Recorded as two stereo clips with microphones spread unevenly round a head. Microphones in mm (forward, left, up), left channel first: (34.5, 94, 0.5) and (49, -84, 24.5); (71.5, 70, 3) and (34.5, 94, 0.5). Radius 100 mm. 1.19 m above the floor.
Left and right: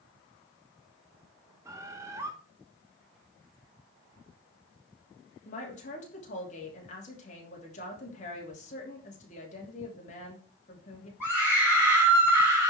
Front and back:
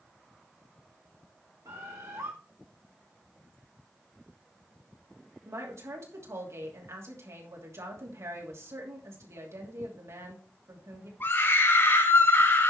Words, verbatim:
Might return to the toll gate and ascertain whether Jonathan Perry was certain as to the identity of the man from whom he...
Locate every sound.
1.6 s a bird: 165° right, 1.0 m
5.5 s a woman speaking: 150° left, 2.5 m
11.2 s a scream: 5° right, 3 m